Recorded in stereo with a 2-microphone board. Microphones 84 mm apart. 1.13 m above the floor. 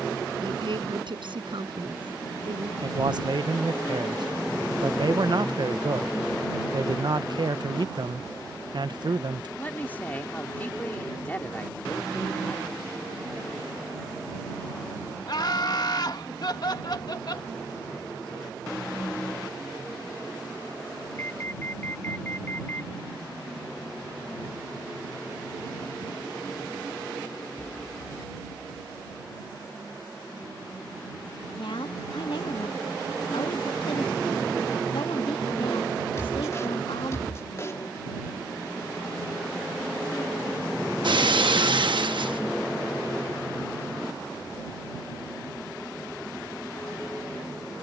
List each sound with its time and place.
0.4 s a woman speaking: 75° right (ahead or behind)
2.8 s a man speaking: 60° right (ahead or behind)
9.6 s a man speaking: 20° left (ahead or behind)
15.3 s laughter: 55° left (ahead or behind)
21.2 s an alarm: 30° left (ahead or behind)
27.6 s an explosion: 90° left
31.6 s a woman speaking: 85° left
36.2 s a man speaking: 35° left (ahead or behind)
41.0 s breaking glass: 70° right (ahead or behind)